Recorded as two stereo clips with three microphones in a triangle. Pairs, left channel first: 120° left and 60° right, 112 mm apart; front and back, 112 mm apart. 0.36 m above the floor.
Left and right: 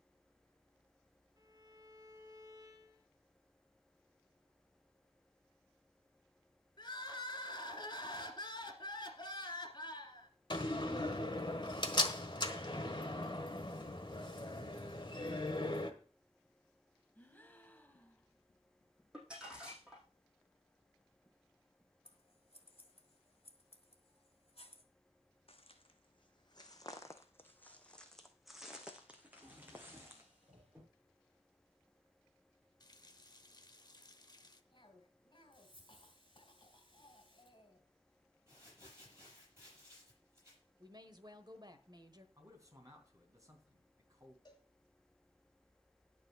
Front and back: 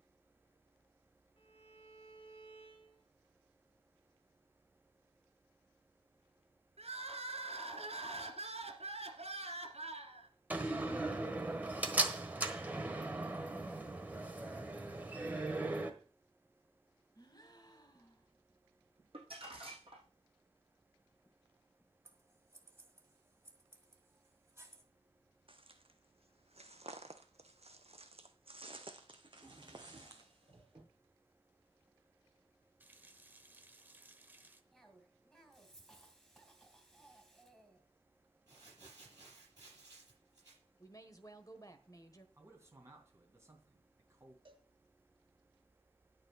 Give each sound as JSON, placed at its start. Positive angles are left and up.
{"t": 1.4, "sound": "a violin", "azimuth_deg": -15, "distance_m": 1.3}
{"t": 6.8, "sound": "crying", "azimuth_deg": 170, "distance_m": 1.7}
{"t": 10.5, "sound": "a door slam", "azimuth_deg": 110, "distance_m": 1.3}
{"t": 17.1, "sound": "a gasp", "azimuth_deg": 50, "distance_m": 1.2}
{"t": 19.1, "sound": "crumpling", "azimuth_deg": -140, "distance_m": 4.0}
{"t": 22.1, "sound": "scissors", "azimuth_deg": 115, "distance_m": 1.7}
{"t": 25.5, "sound": "footsteps", "azimuth_deg": 145, "distance_m": 1.5}
{"t": 29.2, "sound": "a drawer", "azimuth_deg": -140, "distance_m": 5.0}
{"t": 32.8, "sound": "a running tap", "azimuth_deg": 120, "distance_m": 0.7}
{"t": 34.7, "sound": "a cough", "azimuth_deg": 85, "distance_m": 3.0}
{"t": 38.5, "sound": "crumpling", "azimuth_deg": -125, "distance_m": 7.0}
{"t": 40.8, "sound": "a woman speaking", "azimuth_deg": -40, "distance_m": 1.3}
{"t": 42.4, "sound": "a man speaking", "azimuth_deg": -115, "distance_m": 3.0}
{"t": 44.5, "sound": "a cowbell", "azimuth_deg": 160, "distance_m": 2.0}